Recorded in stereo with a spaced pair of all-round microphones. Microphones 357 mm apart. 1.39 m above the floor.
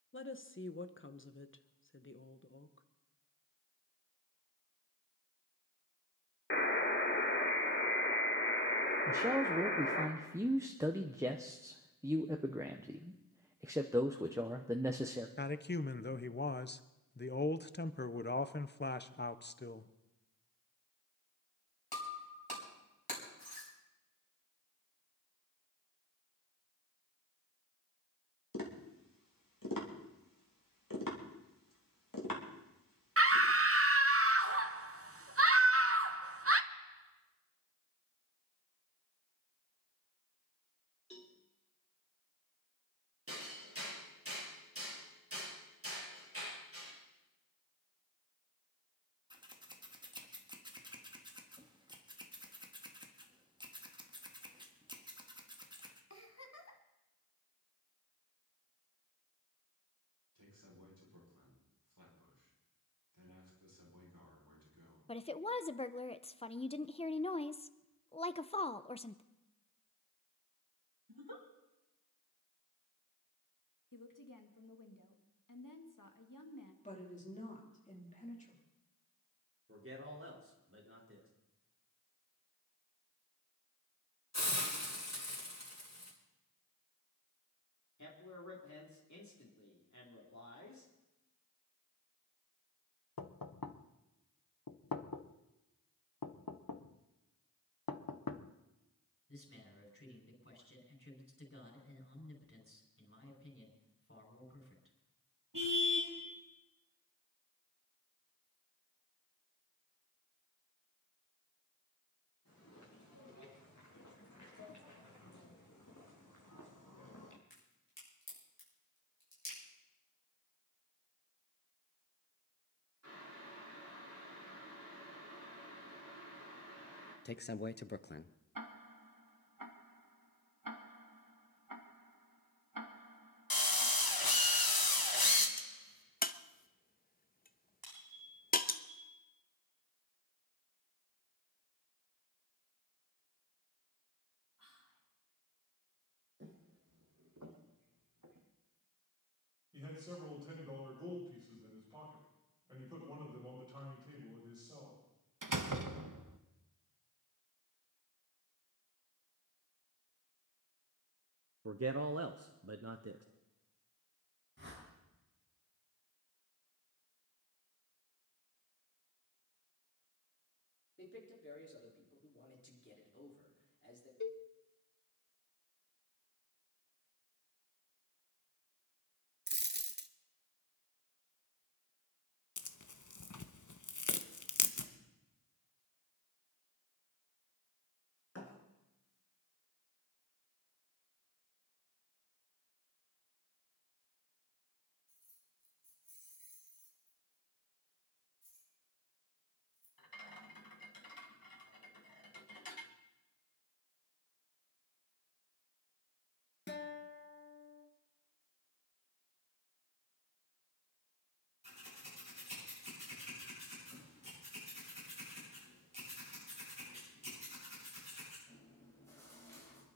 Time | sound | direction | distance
0.1 | a woman speaking | 35° left (ahead or behind) | 0.9 m
6.5 | a buzzer | 30° left (ahead or behind) | 1.9 m
9.1 | a man speaking | 10° right (ahead or behind) | 0.8 m
15.4 | a man speaking | 30° left (ahead or behind) | 0.7 m
21.9 | breaking glass | 80° left | 4.5 m
28.5 | tapping | 60° left (ahead or behind) | 2.5 m
33.2 | a scream | 40° right (ahead or behind) | 0.9 m
41.1 | a cowbell | 20° left (ahead or behind) | 3 m
43.3 | hammering | 35° right (ahead or behind) | 7.5 m
49.3 | scissors | 10° right (ahead or behind) | 1.6 m
56.1 | a giggle | 45° left (ahead or behind) | 1.7 m
60.4 | a man speaking | 65° right (ahead or behind) | 6 m
65.1 | a woman speaking | 15° left (ahead or behind) | 0.5 m
71.1 | a giggle | 70° right (ahead or behind) | 1.9 m
73.9 | a woman speaking | 55° left (ahead or behind) | 1.8 m
76.8 | a woman speaking | 20° left (ahead or behind) | 3 m
79.7 | a man speaking | 35° right (ahead or behind) | 4 m
84.3 | a hiss | 45° left (ahead or behind) | 4.5 m
88.0 | a man speaking | 50° left (ahead or behind) | 3 m
93.2 | knocking | 70° left (ahead or behind) | 0.9 m
99.3 | a man speaking | 35° left (ahead or behind) | 5 m
105.5 | a car horn | 60° right (ahead or behind) | 4 m
112.5 | footsteps | 45° left (ahead or behind) | 8 m
117.5 | a crack | 35° left (ahead or behind) | 6 m
123.0 | boiling | 40° right (ahead or behind) | 4.5 m
127.2 | a man speaking | 30° left (ahead or behind) | 0.5 m
128.6 | ticking | 60° right (ahead or behind) | 1.1 m
133.5 | a drill | 70° left (ahead or behind) | 1.5 m
135.6 | a crack | 25° left (ahead or behind) | 0.6 m
137.8 | a squeak | 75° right (ahead or behind) | 6 m
144.6 | whispering | 45° left (ahead or behind) | 8.5 m
146.4 | footsteps | 30° right (ahead or behind) | 2 m
149.7 | a man speaking | 10° right (ahead or behind) | 7 m
155.4 | a door slam | 55° right (ahead or behind) | 1.0 m
161.7 | a man speaking | 40° right (ahead or behind) | 0.7 m
164.6 | a whoosh | 30° right (ahead or behind) | 4.5 m
171.0 | a man speaking | 30° left (ahead or behind) | 4.5 m
174.2 | a cowbell | 50° left (ahead or behind) | 1.1 m
179.5 | a dropped coin | 25° right (ahead or behind) | 0.8 m
182.6 | tearing paper | 55° left (ahead or behind) | 0.8 m
188.3 | a thud | 40° left (ahead or behind) | 3.5 m
195.1 | keys jangling | 30° right (ahead or behind) | 4 m
200.0 | a rattle | 65° left (ahead or behind) | 1.5 m
206.7 | a guitar | 30° left (ahead or behind) | 1.3 m
211.6 | scissors | 20° right (ahead or behind) | 9.5 m
218.5 | chewing | 10° left (ahead or behind) | 5.5 m